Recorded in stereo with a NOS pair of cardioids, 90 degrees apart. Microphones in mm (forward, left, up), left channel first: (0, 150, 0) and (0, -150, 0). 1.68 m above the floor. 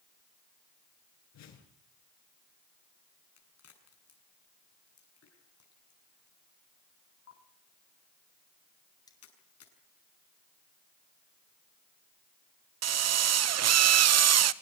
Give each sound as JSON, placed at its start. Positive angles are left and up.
{"t": 1.3, "sound": "a whoosh", "azimuth_deg": 65, "distance_m": 7.5}
{"t": 3.4, "sound": "a crack", "azimuth_deg": 55, "distance_m": 6.5}
{"t": 9.1, "sound": "cutlery clinking", "azimuth_deg": 15, "distance_m": 5.0}
{"t": 12.8, "sound": "a drill", "azimuth_deg": -60, "distance_m": 1.2}